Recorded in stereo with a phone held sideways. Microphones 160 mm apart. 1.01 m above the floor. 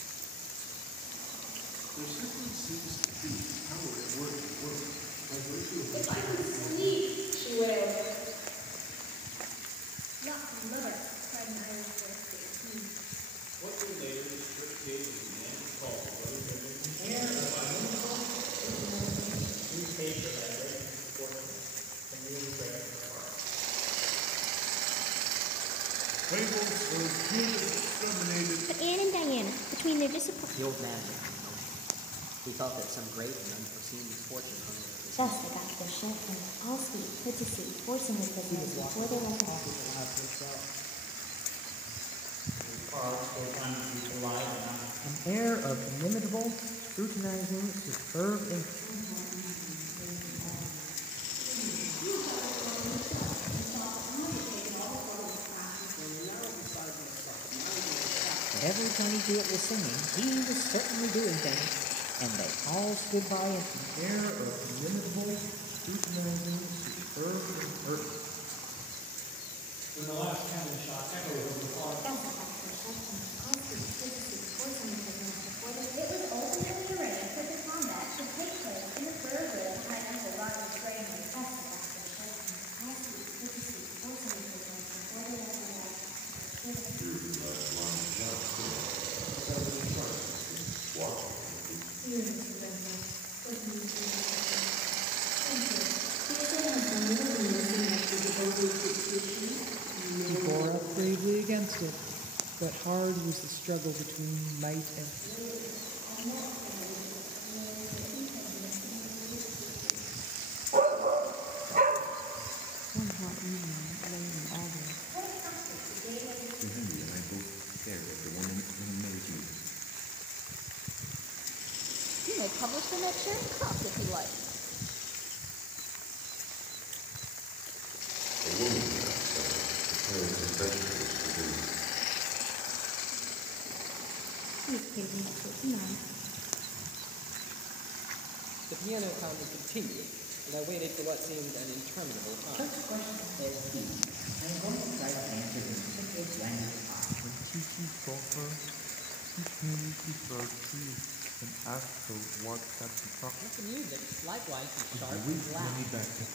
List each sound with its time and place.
2.0 s a man speaking: 10° right (ahead or behind), 2.5 m; by 6.9 s 35° left (ahead or behind), 3.5 m
5.9 s a woman speaking: 30° left (ahead or behind), 4.5 m
10.2 s a woman speaking: 60° right (ahead or behind), 1.7 m
13.6 s a man speaking: 50° left (ahead or behind), 4 m
16.8 s a man speaking: 55° right (ahead or behind), 3.5 m
19.7 s a man speaking: 20° right (ahead or behind), 3 m
26.1 s a man speaking: 70° right (ahead or behind), 1.5 m
28.7 s a woman speaking: 45° left (ahead or behind), 0.5 m
30.6 s a man speaking: 25° right (ahead or behind), 1.2 m
35.2 s a woman speaking: 40° left (ahead or behind), 1.2 m
38.5 s a woman speaking: 45° left (ahead or behind), 0.8 m
42.6 s a man speaking: 30° right (ahead or behind), 3.5 m
45.0 s a man speaking: 15° left (ahead or behind), 0.7 m
48.8 s a woman speaking: centre (ahead or behind), 4 m
52.0 s a woman speaking: 60° left (ahead or behind), 2 m
56.0 s a man speaking: 55° left (ahead or behind), 2 m
58.5 s a man speaking: 50° left (ahead or behind), 0.6 m
63.7 s a man speaking: 75° right (ahead or behind), 1.0 m
70.0 s a man speaking: 35° left (ahead or behind), 3 m
72.0 s a woman speaking: 10° left (ahead or behind), 2.5 m
76.0 s a woman speaking: 20° right (ahead or behind), 2.5 m
81.3 s a woman speaking: 30° left (ahead or behind), 6 m
86.9 s a man speaking: 50° right (ahead or behind), 2.5 m
92.0 s a woman speaking: 80° left, 4 m
96.3 s a woman speaking: 10° left (ahead or behind), 2.5 m
98.1 s a woman speaking: 65° right (ahead or behind), 2 m
100.3 s a woman speaking: 60° right (ahead or behind), 0.5 m
105.2 s a woman speaking: 50° right (ahead or behind), 3 m
110.7 s a shout: 60° right (ahead or behind), 0.7 m
112.9 s a woman speaking: 25° left (ahead or behind), 0.7 m
115.1 s a woman speaking: 20° right (ahead or behind), 5.5 m
116.6 s a man speaking: 85° left, 1.1 m
122.3 s a woman speaking: 25° right (ahead or behind), 0.5 m
128.4 s a man speaking: 15° left (ahead or behind), 3.5 m
134.7 s a woman speaking: 50° left (ahead or behind), 0.8 m
138.7 s a man speaking: 45° right (ahead or behind), 0.9 m
142.6 s a man speaking: 55° right (ahead or behind), 2 m
147.2 s a man speaking: 20° left (ahead or behind), 0.7 m
153.4 s a man speaking: 25° right (ahead or behind), 0.7 m
154.9 s a man speaking: 30° right (ahead or behind), 0.8 m